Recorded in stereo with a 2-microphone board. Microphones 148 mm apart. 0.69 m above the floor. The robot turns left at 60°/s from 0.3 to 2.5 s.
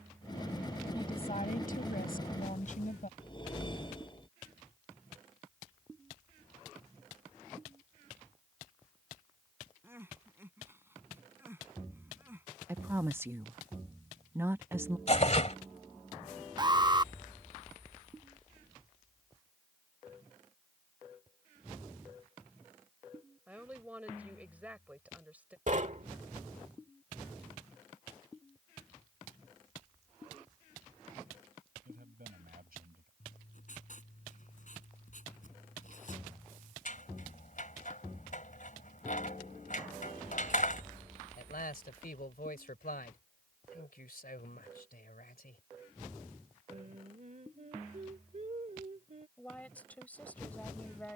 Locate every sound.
0.9 s a woman speaking: 150° left; by 3.1 s 60° left
3.2 s a whoosh: 30° left (ahead or behind)
9.8 s crying: 15° right (ahead or behind)
12.7 s a woman speaking: 15° right (ahead or behind)
15.1 s tearing paper: 45° left (ahead or behind)
16.6 s an alarm: 30° right (ahead or behind)
23.5 s a woman speaking: 10° right (ahead or behind)
25.7 s knocking: 55° right (ahead or behind)
31.9 s a man speaking: 80° right
33.2 s writing: 55° left (ahead or behind)
36.9 s scissors: 60° left (ahead or behind)
41.4 s a man speaking: 80° left
46.7 s singing: 55° right (ahead or behind)
49.4 s a woman speaking: 10° left (ahead or behind)